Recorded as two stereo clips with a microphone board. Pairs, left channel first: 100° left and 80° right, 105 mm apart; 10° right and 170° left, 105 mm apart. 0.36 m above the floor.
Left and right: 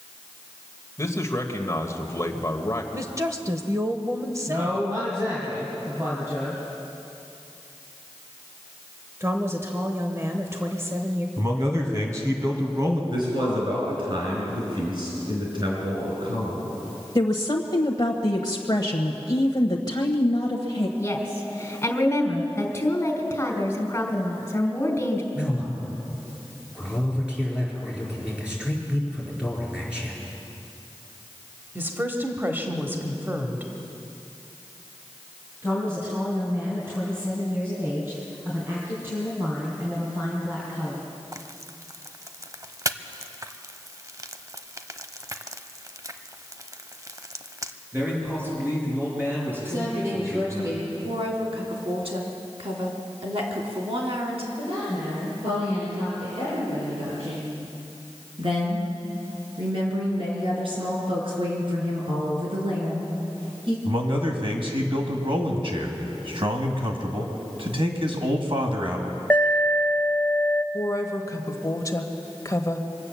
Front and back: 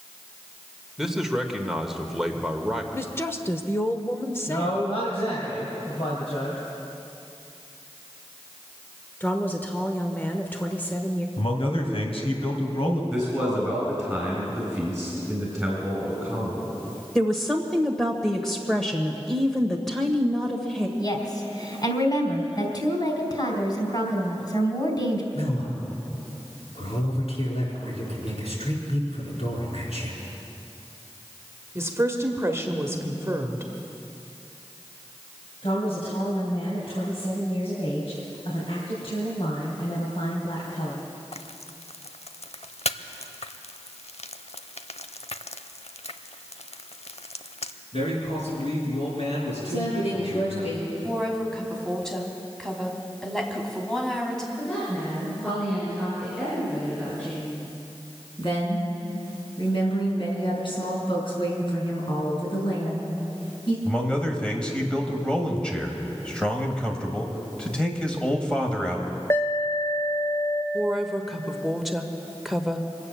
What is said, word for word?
This is recognized of late by right. It's just as the old woman said. No, not exactly, replied the judge. John was a tall young man of twenty-seven years. Among other things, he built a Roman. This was about the time of the feast in the temple of Kama. There was something about the expression of even the tiny knot of hair. Yes, and remember that two-legged tigers and crocodiles are more dangerous. No, crawl over to your left where you can make a straight leap for the door in that ship. His first impression was confirmed. John was a tall young man of twenty-seven years of age, of an active turn of mind, and of a fine black color. Very possibly the old man was... Certainly it would be. Pour over a cup of water, cover, and let cook for one hour at a time. For that matter, Polly had talked to everybody about Jamie. Then, remembering many other small folks waiting for him all over the land, he... Among other things, he built a rolling chair, strong and comfortable, to take his old father out. Pour over a cup of water, cover,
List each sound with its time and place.
1.0 s a man speaking: 85° left, 1.2 m
2.9 s a woman speaking: 60° right, 1.0 m
4.5 s a man speaking: 20° right, 3 m
9.2 s a woman speaking: 60° right, 1.1 m
11.4 s a man speaking: 20° right, 2.5 m
13.1 s a man speaking: 100° right, 4 m
17.1 s a woman speaking: 75° left, 1.1 m
21.0 s a woman speaking: 35° left, 2.5 m
25.3 s a man speaking: 5° left, 5 m
31.8 s a woman speaking: 140° right, 1.3 m
35.6 s a woman speaking: 15° right, 3 m
41.3 s frying: 20° right, 0.6 m
47.9 s a man speaking: 10° right, 6 m
49.7 s a woman speaking: 20° right, 6.5 m
51.0 s a woman speaking: 95° right, 2.5 m
54.6 s a woman speaking: 90° right, 6 m
58.4 s a woman speaking: 45° right, 4.5 m
63.9 s a man speaking: 90° right, 2 m
69.3 s an alarm: 35° left, 1.3 m
70.7 s a woman speaking: 80° left, 1.0 m